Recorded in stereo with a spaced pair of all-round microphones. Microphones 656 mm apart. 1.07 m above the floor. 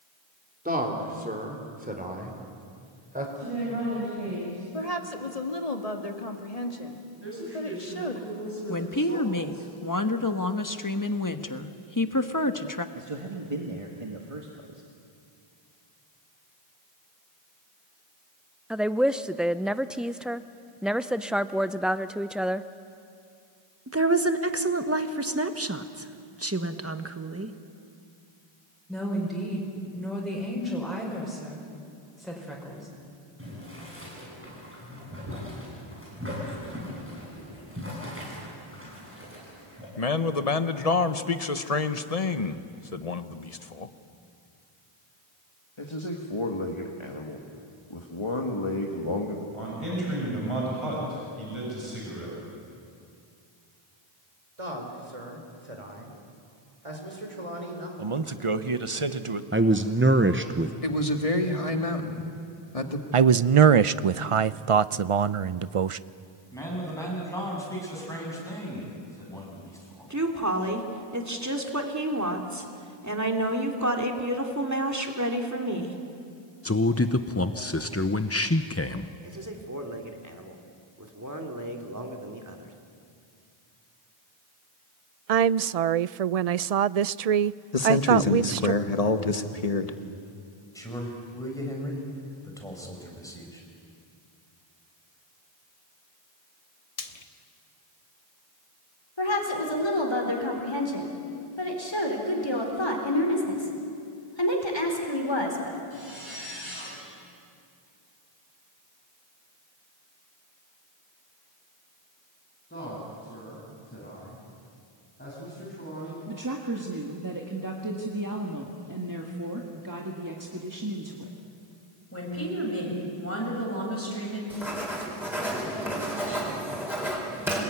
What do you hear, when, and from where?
0.7 s a man speaking: 15° right (ahead or behind), 3.5 m; by 3.2 s 10° right (ahead or behind), 5 m
3.4 s a woman speaking: 55° right (ahead or behind), 7 m
4.7 s a woman speaking: 65° left (ahead or behind), 2.5 m
7.2 s a woman speaking: 20° right (ahead or behind), 8 m
8.7 s a woman speaking: 30° left (ahead or behind), 1.2 m
12.9 s a man speaking: 50° right (ahead or behind), 1.7 m
18.7 s a woman speaking: centre (ahead or behind), 0.5 m
23.9 s a woman speaking: 20° right (ahead or behind), 1.3 m
28.9 s a woman speaking: centre (ahead or behind), 5 m
33.4 s boiling: 20° right (ahead or behind), 9 m
40.0 s a man speaking: 65° left (ahead or behind), 1.1 m
45.8 s a man speaking: 45° left (ahead or behind), 1.9 m
49.5 s a man speaking: 50° right (ahead or behind), 7.5 m
54.6 s a man speaking: 55° right (ahead or behind), 4.5 m
58.0 s a man speaking: 50° right (ahead or behind), 1.0 m
59.5 s a man speaking: 20° right (ahead or behind), 0.8 m
60.8 s a man speaking: 60° left (ahead or behind), 2 m
63.1 s a man speaking: 55° right (ahead or behind), 0.6 m
66.5 s a man speaking: 5° left (ahead or behind), 7.5 m
70.1 s a woman speaking: 25° right (ahead or behind), 2.5 m
76.7 s a man speaking: 20° left (ahead or behind), 0.7 m
79.2 s a man speaking: 25° right (ahead or behind), 2.5 m
85.3 s a woman speaking: 70° right (ahead or behind), 0.5 m
87.7 s a man speaking: 70° left (ahead or behind), 1.4 m
90.8 s a man speaking: 5° left (ahead or behind), 4.5 m
97.0 s frying: 65° left (ahead or behind), 1.3 m
99.2 s a woman speaking: 40° left (ahead or behind), 4.5 m
105.9 s a zipper: 40° right (ahead or behind), 8.5 m
112.7 s a man speaking: 15° left (ahead or behind), 7 m
116.3 s a woman speaking: 30° right (ahead or behind), 1.8 m
122.1 s a woman speaking: 20° left (ahead or behind), 6.5 m
124.5 s writing: 5° right (ahead or behind), 5 m